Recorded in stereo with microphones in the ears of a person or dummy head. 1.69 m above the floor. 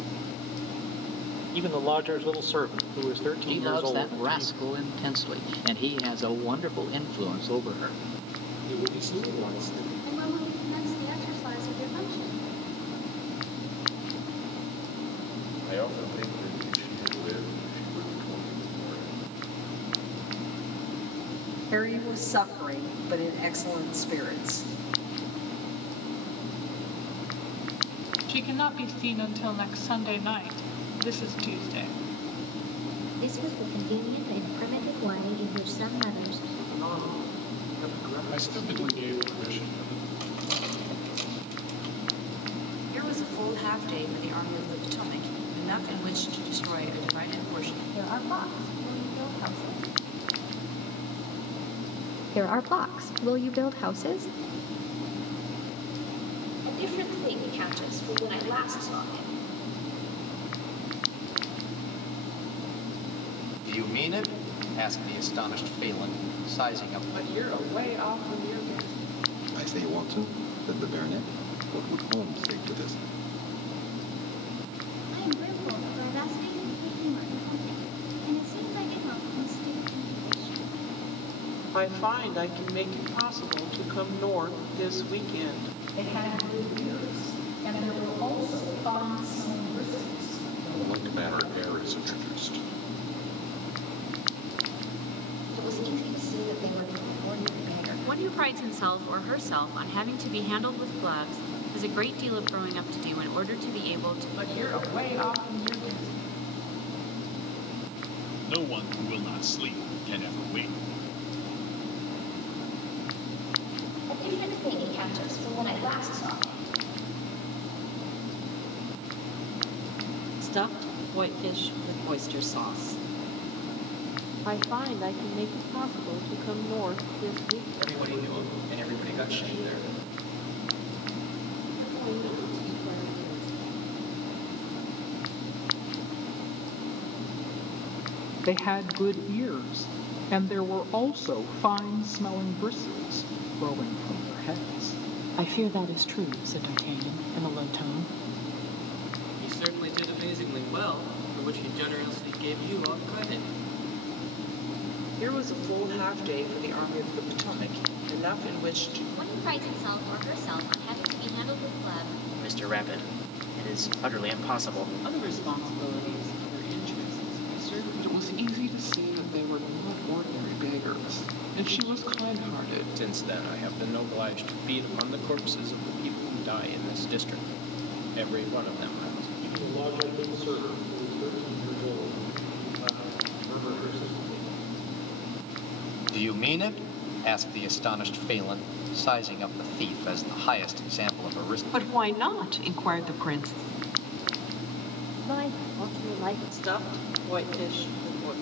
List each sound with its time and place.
1.5 s a man speaking: 10° right (ahead or behind), 0.8 m
3.5 s a man speaking: 25° right (ahead or behind), 1.1 m
8.7 s a man speaking: 65° right (ahead or behind), 6 m
10.1 s a woman speaking: 25° right (ahead or behind), 7.5 m
15.7 s a man speaking: 20° left (ahead or behind), 3.5 m
21.7 s a woman speaking: 20° right (ahead or behind), 2.5 m
28.3 s a woman speaking: 30° left (ahead or behind), 2.5 m
33.2 s a woman speaking: 70° right (ahead or behind), 1.7 m
36.6 s a man speaking: 30° right (ahead or behind), 6.5 m
38.3 s a man speaking: 15° left (ahead or behind), 8.5 m
40.2 s a rattle: 55° right (ahead or behind), 4.5 m
42.9 s a woman speaking: 65° right (ahead or behind), 4.5 m
47.9 s a woman speaking: 35° left (ahead or behind), 2.0 m
52.4 s a woman speaking: 15° left (ahead or behind), 0.6 m
56.6 s a woman speaking: 45° right (ahead or behind), 8.5 m
63.6 s a man speaking: 25° left (ahead or behind), 3 m
67.1 s a woman speaking: 30° right (ahead or behind), 4 m
69.5 s a man speaking: 50° right (ahead or behind), 1.7 m
75.1 s a woman speaking: 40° right (ahead or behind), 3.5 m
81.7 s a woman speaking: 15° left (ahead or behind), 3 m
86.0 s a woman speaking: 15° left (ahead or behind), 9.5 m
90.7 s a man speaking: 35° right (ahead or behind), 4.5 m
95.5 s a woman speaking: 55° right (ahead or behind), 8.5 m
98.0 s a woman speaking: 75° right (ahead or behind), 1.0 m
104.4 s a woman speaking: 20° left (ahead or behind), 7 m
108.5 s a man speaking: 35° left (ahead or behind), 1.4 m
114.1 s a woman speaking: 15° left (ahead or behind), 9.5 m
120.4 s a woman speaking: 45° right (ahead or behind), 1.4 m
124.5 s a woman speaking: 15° right (ahead or behind), 0.8 m
127.8 s a man speaking: 50° right (ahead or behind), 9 m
131.8 s a woman speaking: 70° right (ahead or behind), 6.5 m
138.5 s a woman speaking: 10° left (ahead or behind), 0.6 m
145.4 s a woman speaking: 15° right (ahead or behind), 0.8 m
149.4 s a man speaking: 70° right (ahead or behind), 3.5 m
155.2 s a woman speaking: 50° right (ahead or behind), 4 m
159.2 s a woman speaking: 35° right (ahead or behind), 5.5 m
162.4 s a man speaking: 5° right (ahead or behind), 1.9 m
165.0 s a woman speaking: centre (ahead or behind), 2.5 m
168.0 s a woman speaking: 45° right (ahead or behind), 2.5 m
173.0 s a man speaking: 50° right (ahead or behind), 1.5 m
179.4 s a man speaking: 45° right (ahead or behind), 8 m
186.1 s a man speaking: 35° left (ahead or behind), 1.7 m
191.7 s a woman speaking: 5° right (ahead or behind), 1.0 m
195.2 s a woman speaking: 10° right (ahead or behind), 1.4 m
196.5 s a woman speaking: 10° left (ahead or behind), 4 m